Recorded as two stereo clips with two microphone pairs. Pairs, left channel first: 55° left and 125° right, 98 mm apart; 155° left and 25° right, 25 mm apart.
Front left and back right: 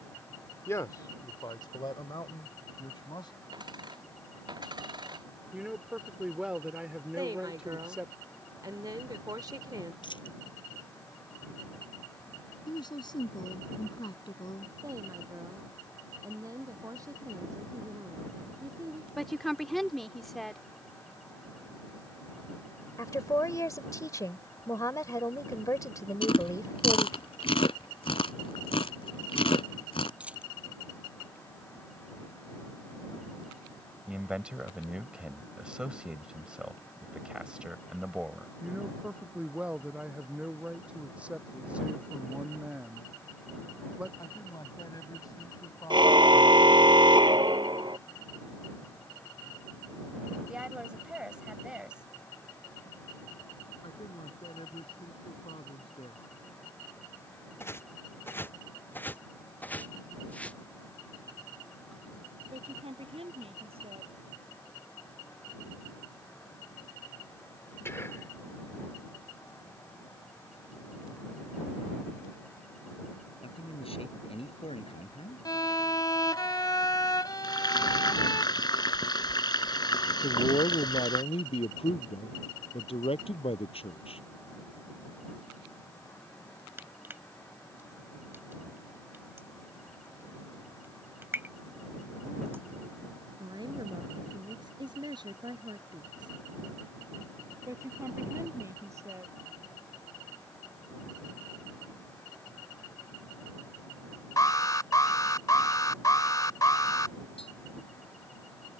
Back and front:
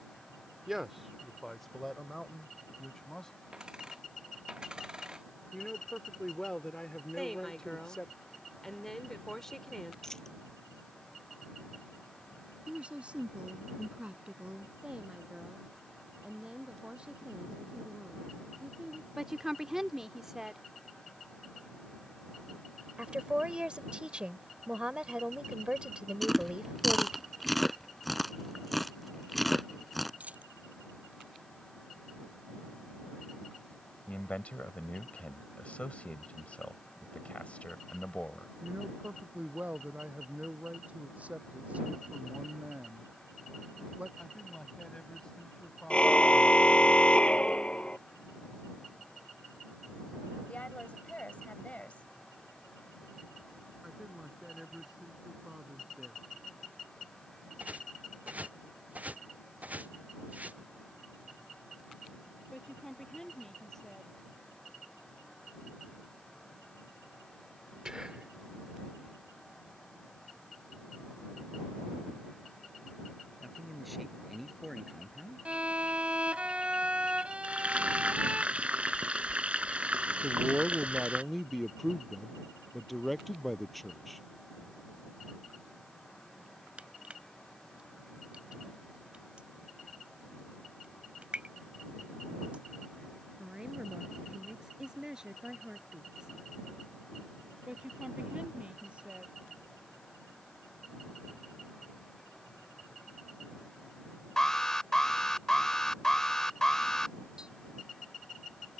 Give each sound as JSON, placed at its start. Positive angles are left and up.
{"t": 0.7, "sound": "a man speaking", "azimuth_deg": 25}
{"t": 3.5, "sound": "a dropped coin", "azimuth_deg": -85}
{"t": 5.5, "sound": "a man speaking", "azimuth_deg": 165}
{"t": 7.2, "sound": "a woman speaking", "azimuth_deg": -145}
{"t": 10.0, "sound": "a dropped coin", "azimuth_deg": 90}
{"t": 12.7, "sound": "a woman speaking", "azimuth_deg": 10}
{"t": 14.8, "sound": "a woman speaking", "azimuth_deg": -70}
{"t": 19.2, "sound": "a woman speaking", "azimuth_deg": -35}
{"t": 23.0, "sound": "a woman speaking", "azimuth_deg": 10}
{"t": 26.2, "sound": "chewing", "azimuth_deg": 70}
{"t": 30.2, "sound": "a dropped coin", "azimuth_deg": -50}
{"t": 34.1, "sound": "a man speaking", "azimuth_deg": 155}
{"t": 38.6, "sound": "a man speaking", "azimuth_deg": -50}
{"t": 44.2, "sound": "a man speaking", "azimuth_deg": 100}
{"t": 45.9, "sound": "a car horn", "azimuth_deg": -165}
{"t": 50.5, "sound": "a woman speaking", "azimuth_deg": 155}
{"t": 53.8, "sound": "a man speaking", "azimuth_deg": 45}
{"t": 57.6, "sound": "footsteps", "azimuth_deg": -10}
{"t": 62.5, "sound": "a woman speaking", "azimuth_deg": -140}
{"t": 67.8, "sound": "whispering", "azimuth_deg": 10}
{"t": 73.4, "sound": "a man speaking", "azimuth_deg": 65}
{"t": 75.5, "sound": "a violin", "azimuth_deg": 5}
{"t": 77.4, "sound": "frying", "azimuth_deg": 10}
{"t": 80.2, "sound": "a man speaking", "azimuth_deg": 65}
{"t": 86.8, "sound": "crushing", "azimuth_deg": -60}
{"t": 93.4, "sound": "a woman speaking", "azimuth_deg": -85}
{"t": 97.7, "sound": "a woman speaking", "azimuth_deg": -65}
{"t": 104.4, "sound": "an alarm", "azimuth_deg": 90}
{"t": 107.4, "sound": "tapping", "azimuth_deg": 35}